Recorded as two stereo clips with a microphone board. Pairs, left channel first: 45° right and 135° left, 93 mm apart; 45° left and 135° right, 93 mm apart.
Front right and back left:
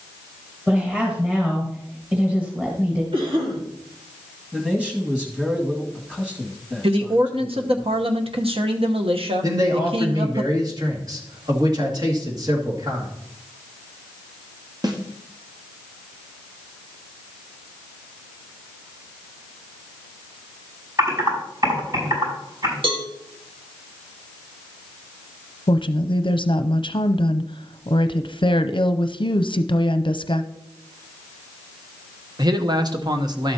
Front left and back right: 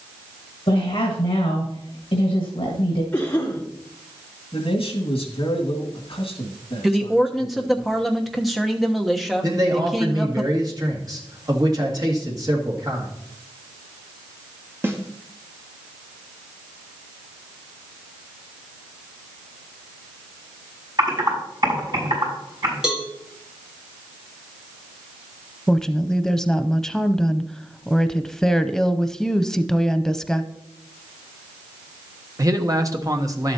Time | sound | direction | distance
0.7 | a woman speaking | 65° left | 1.8 m
3.1 | a cough | 120° left | 3.5 m
4.5 | a man speaking | 60° left | 2 m
6.8 | a man speaking | 135° left | 1.0 m
9.4 | a man speaking | straight behind | 2.5 m
14.8 | a snare drum | 165° left | 1.3 m
21.0 | typing on a keyboard | 175° right | 6 m
22.8 | a cowbell | 145° left | 1.7 m
25.7 | a woman speaking | 40° right | 0.6 m
32.4 | a man speaking | 175° left | 0.9 m